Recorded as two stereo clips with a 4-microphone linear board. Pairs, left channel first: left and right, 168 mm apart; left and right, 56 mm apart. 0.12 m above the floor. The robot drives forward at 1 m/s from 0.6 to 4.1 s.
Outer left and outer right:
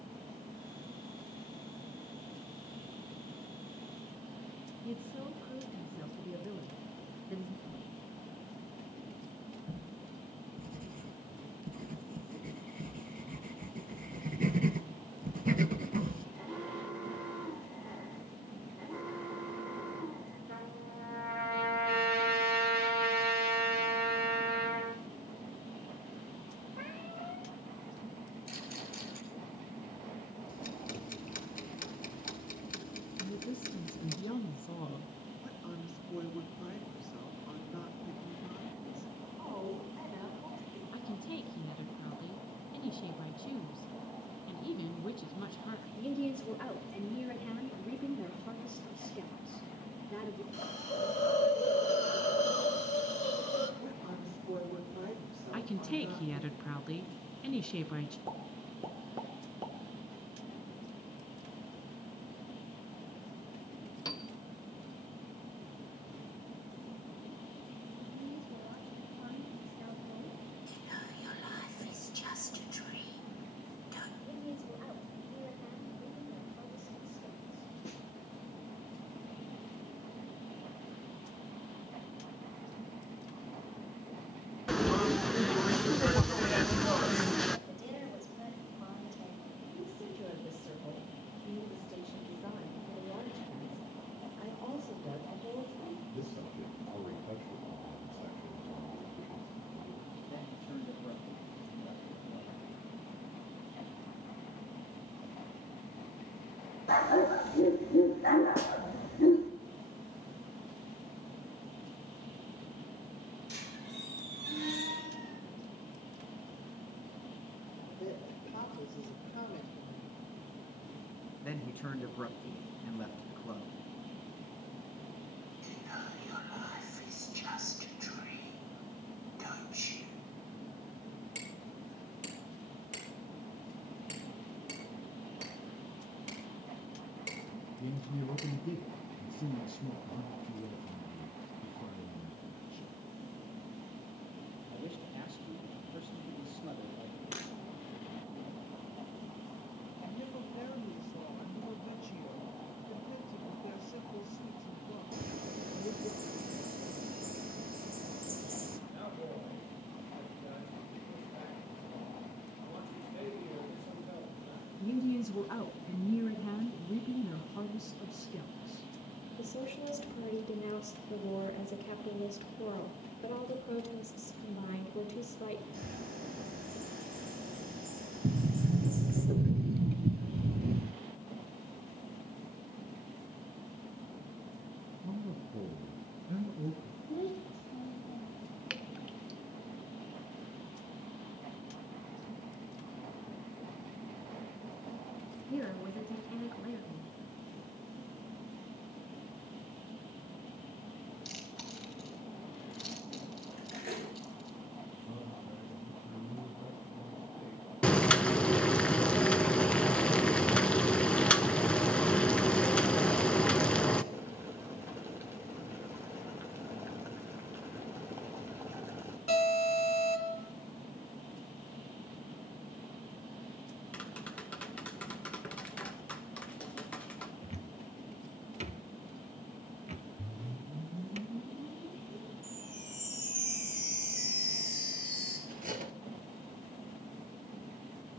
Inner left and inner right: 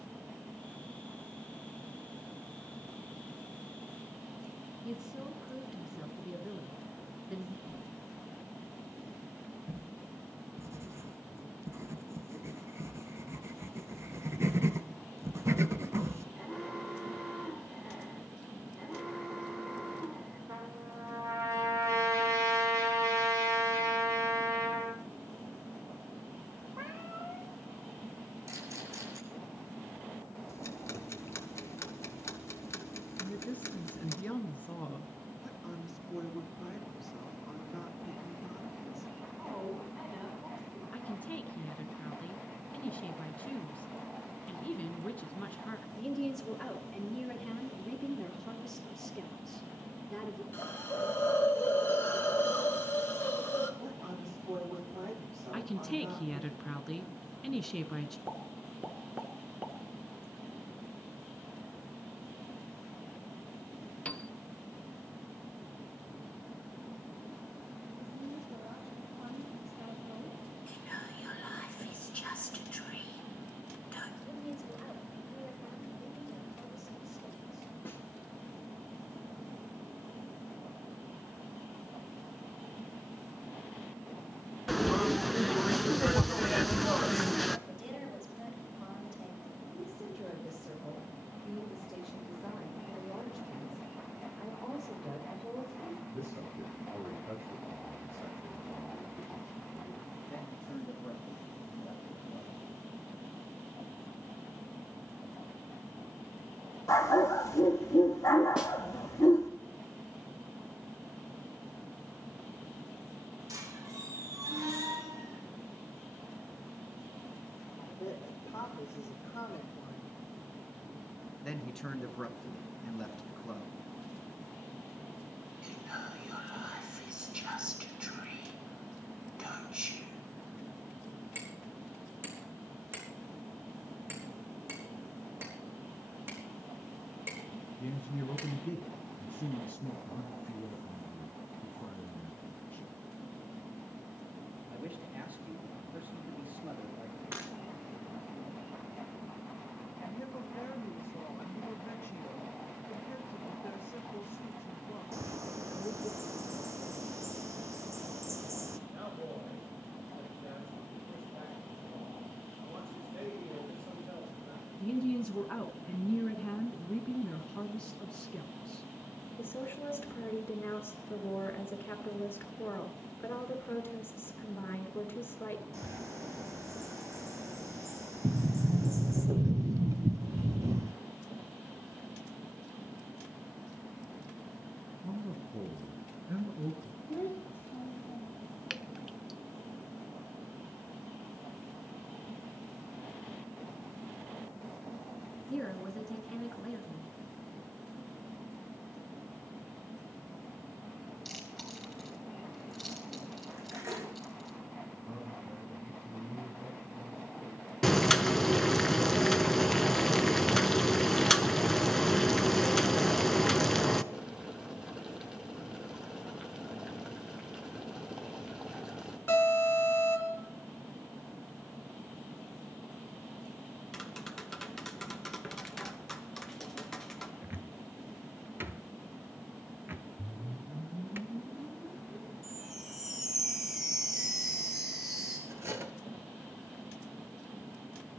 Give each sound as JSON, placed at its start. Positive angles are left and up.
{"t": 4.8, "sound": "a woman speaking", "side_deg": -10, "distance_m": 1.5}
{"t": 7.7, "sound": "a whoosh", "side_deg": -30, "distance_m": 5.0}
{"t": 10.6, "sound": "writing", "side_deg": -55, "distance_m": 0.9}
{"t": 16.4, "sound": "an alarm", "side_deg": -10, "distance_m": 4.0}
{"t": 20.5, "sound": "a trumpet", "side_deg": -75, "distance_m": 8.5}
{"t": 26.7, "sound": "a cat meowing", "side_deg": -55, "distance_m": 9.5}
{"t": 28.5, "sound": "a camera shutter", "side_deg": -65, "distance_m": 6.5}
{"t": 30.5, "sound": "ticking", "side_deg": 55, "distance_m": 1.3}
{"t": 33.2, "sound": "a woman speaking", "side_deg": 30, "distance_m": 1.2}
{"t": 35.4, "sound": "a woman speaking", "side_deg": -5, "distance_m": 2.0}
{"t": 39.4, "sound": "a woman speaking", "side_deg": -20, "distance_m": 8.5}
{"t": 40.9, "sound": "a woman speaking", "side_deg": 30, "distance_m": 1.5}
{"t": 46.0, "sound": "a woman speaking", "side_deg": 5, "distance_m": 3.0}
{"t": 50.5, "sound": "a hiss", "side_deg": 45, "distance_m": 2.0}
{"t": 53.8, "sound": "a woman speaking", "side_deg": -80, "distance_m": 9.5}
{"t": 55.5, "sound": "a woman speaking", "side_deg": 5, "distance_m": 1.2}
{"t": 58.3, "sound": "a pop", "side_deg": -25, "distance_m": 1.3}
{"t": 64.0, "sound": "a piano", "side_deg": 25, "distance_m": 0.8}
{"t": 68.0, "sound": "a woman speaking", "side_deg": -65, "distance_m": 9.5}
{"t": 70.7, "sound": "whispering", "side_deg": 25, "distance_m": 1.8}
{"t": 74.2, "sound": "a woman speaking", "side_deg": -10, "distance_m": 6.5}
{"t": 77.8, "sound": "a snare drum", "side_deg": 40, "distance_m": 2.5}
{"t": 84.7, "sound": "frying", "side_deg": 0, "distance_m": 0.6}
{"t": 87.7, "sound": "a woman speaking", "side_deg": -20, "distance_m": 7.0}
{"t": 89.7, "sound": "a woman speaking", "side_deg": -15, "distance_m": 5.5}
{"t": 96.1, "sound": "a man speaking", "side_deg": -45, "distance_m": 9.0}
{"t": 100.3, "sound": "a man speaking", "side_deg": 25, "distance_m": 2.0}
{"t": 106.9, "sound": "a dog barking", "side_deg": 75, "distance_m": 2.5}
{"t": 108.6, "sound": "a snare drum", "side_deg": -15, "distance_m": 2.0}
{"t": 113.5, "sound": "a squeak", "side_deg": -90, "distance_m": 4.5}
{"t": 117.8, "sound": "a woman speaking", "side_deg": 55, "distance_m": 5.0}
{"t": 121.4, "sound": "a man speaking", "side_deg": 10, "distance_m": 1.3}
{"t": 125.6, "sound": "whispering", "side_deg": -15, "distance_m": 8.0}
{"t": 131.3, "sound": "hammering", "side_deg": -45, "distance_m": 4.5}
{"t": 137.8, "sound": "a man speaking", "side_deg": 30, "distance_m": 1.2}
{"t": 144.7, "sound": "a man speaking", "side_deg": -30, "distance_m": 3.0}
{"t": 147.3, "sound": "breaking glass", "side_deg": -45, "distance_m": 7.5}
{"t": 150.0, "sound": "a woman speaking", "side_deg": 45, "distance_m": 2.0}
{"t": 155.1, "sound": "a bird", "side_deg": -60, "distance_m": 1.2}
{"t": 158.9, "sound": "a man speaking", "side_deg": -45, "distance_m": 8.0}
{"t": 164.8, "sound": "a woman speaking", "side_deg": 20, "distance_m": 1.4}
{"t": 169.4, "sound": "a woman speaking", "side_deg": 45, "distance_m": 2.5}
{"t": 175.7, "sound": "a bird", "side_deg": -60, "distance_m": 7.0}
{"t": 178.2, "sound": "a sliding door", "side_deg": -65, "distance_m": 0.8}
{"t": 185.0, "sound": "a man speaking", "side_deg": -40, "distance_m": 1.6}
{"t": 187.1, "sound": "a child speaking", "side_deg": 40, "distance_m": 4.0}
{"t": 188.7, "sound": "dripping", "side_deg": -5, "distance_m": 0.6}
{"t": 195.5, "sound": "a woman speaking", "side_deg": 10, "distance_m": 1.8}
{"t": 201.2, "sound": "chewing", "side_deg": 0, "distance_m": 5.0}
{"t": 203.5, "sound": "cutlery clinking", "side_deg": -65, "distance_m": 4.0}
{"t": 205.0, "sound": "a man speaking", "side_deg": -50, "distance_m": 8.5}
{"t": 207.8, "sound": "boiling", "side_deg": 5, "distance_m": 0.8}
{"t": 214.1, "sound": "boiling", "side_deg": -15, "distance_m": 1.5}
{"t": 219.3, "sound": "an alarm", "side_deg": 45, "distance_m": 3.0}
{"t": 223.9, "sound": "tapping", "side_deg": 10, "distance_m": 1.4}
{"t": 227.4, "sound": "a cupboard door", "side_deg": -40, "distance_m": 0.8}
{"t": 230.2, "sound": "a whoosh", "side_deg": -25, "distance_m": 0.7}
{"t": 232.4, "sound": "a chime", "side_deg": -10, "distance_m": 6.5}
{"t": 235.5, "sound": "cutlery clinking", "side_deg": -55, "distance_m": 1.6}